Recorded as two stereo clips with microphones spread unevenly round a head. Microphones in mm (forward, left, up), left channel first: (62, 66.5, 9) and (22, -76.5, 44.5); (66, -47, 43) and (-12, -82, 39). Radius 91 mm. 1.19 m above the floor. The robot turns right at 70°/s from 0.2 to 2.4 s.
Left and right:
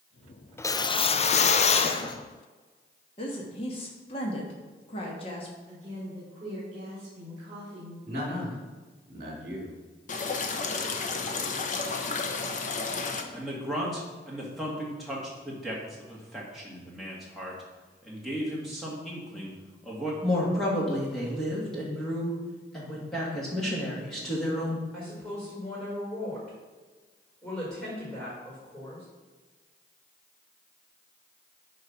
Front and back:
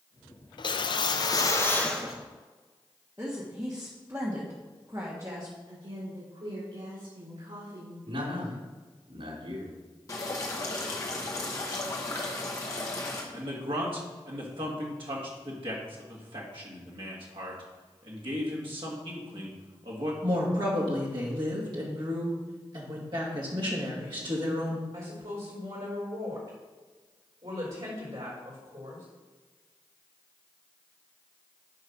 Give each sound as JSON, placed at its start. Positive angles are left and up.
{"t": 0.6, "sound": "a whoosh", "azimuth_deg": 10, "distance_m": 0.6}
{"t": 3.2, "sound": "a woman speaking", "azimuth_deg": 135, "distance_m": 1.4}
{"t": 5.7, "sound": "a woman speaking", "azimuth_deg": -175, "distance_m": 4.0}
{"t": 8.1, "sound": "a man speaking", "azimuth_deg": -150, "distance_m": 3.5}
{"t": 10.1, "sound": "dripping", "azimuth_deg": 80, "distance_m": 1.0}
{"t": 13.3, "sound": "a man speaking", "azimuth_deg": 165, "distance_m": 1.9}
{"t": 20.2, "sound": "a woman speaking", "azimuth_deg": 160, "distance_m": 2.0}
{"t": 24.9, "sound": "a woman speaking", "azimuth_deg": 160, "distance_m": 4.5}